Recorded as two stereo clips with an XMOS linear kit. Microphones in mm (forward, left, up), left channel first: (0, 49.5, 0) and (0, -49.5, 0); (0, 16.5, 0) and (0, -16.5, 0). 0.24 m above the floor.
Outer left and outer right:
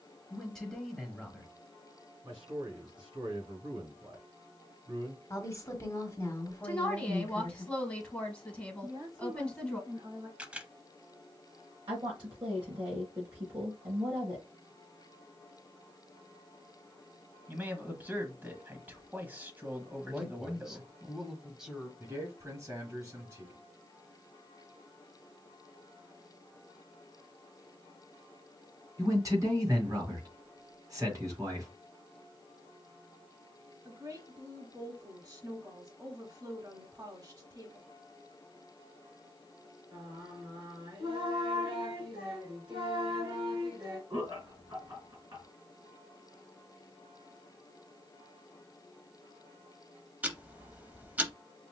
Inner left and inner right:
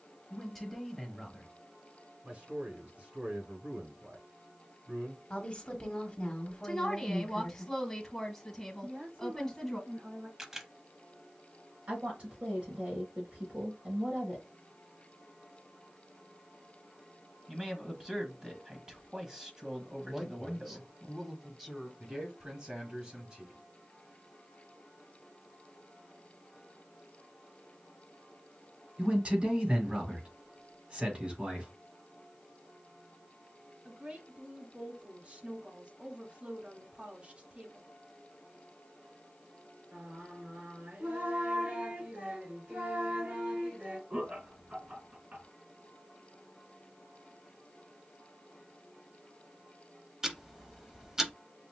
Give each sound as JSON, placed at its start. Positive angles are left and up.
{"t": 0.3, "sound": "a man speaking", "side_deg": 5, "distance_m": 1.2}
{"t": 2.2, "sound": "a man speaking", "side_deg": -45, "distance_m": 3.0}
{"t": 5.3, "sound": "a woman speaking", "side_deg": 30, "distance_m": 1.7}
{"t": 6.6, "sound": "a woman speaking", "side_deg": 10, "distance_m": 1.3}
{"t": 8.8, "sound": "a woman speaking", "side_deg": -45, "distance_m": 2.5}
{"t": 10.4, "sound": "a camera shutter", "side_deg": -10, "distance_m": 0.6}
{"t": 11.9, "sound": "a woman speaking", "side_deg": -50, "distance_m": 3.5}
{"t": 17.5, "sound": "a man speaking", "side_deg": -20, "distance_m": 1.4}
{"t": 20.1, "sound": "a man speaking", "side_deg": -5, "distance_m": 1.0}
{"t": 22.0, "sound": "a man speaking", "side_deg": -25, "distance_m": 1.0}
{"t": 29.0, "sound": "a man speaking", "side_deg": -35, "distance_m": 2.0}
{"t": 33.9, "sound": "a woman speaking", "side_deg": -35, "distance_m": 1.1}
{"t": 39.9, "sound": "singing", "side_deg": -50, "distance_m": 2.5}
{"t": 44.1, "sound": "laughter", "side_deg": -40, "distance_m": 2.0}
{"t": 50.2, "sound": "ticking", "side_deg": -15, "distance_m": 0.6}